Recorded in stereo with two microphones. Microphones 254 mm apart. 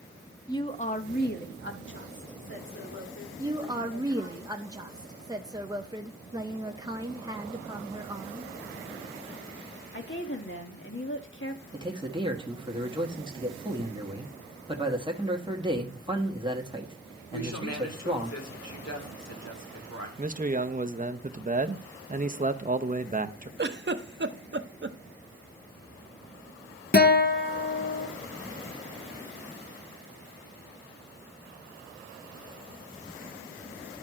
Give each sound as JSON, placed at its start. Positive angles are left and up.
{"t": 0.5, "sound": "a woman speaking", "side_deg": 15, "distance_m": 0.6}
{"t": 3.4, "sound": "a woman speaking", "side_deg": -15, "distance_m": 0.7}
{"t": 9.9, "sound": "a woman speaking", "side_deg": 50, "distance_m": 1.4}
{"t": 11.7, "sound": "a man speaking", "side_deg": -20, "distance_m": 1.4}
{"t": 17.3, "sound": "a woman speaking", "side_deg": 80, "distance_m": 2.0}
{"t": 20.2, "sound": "a man speaking", "side_deg": -30, "distance_m": 0.7}
{"t": 23.6, "sound": "a giggle", "side_deg": -45, "distance_m": 0.6}
{"t": 26.9, "sound": "a guitar", "side_deg": 40, "distance_m": 0.7}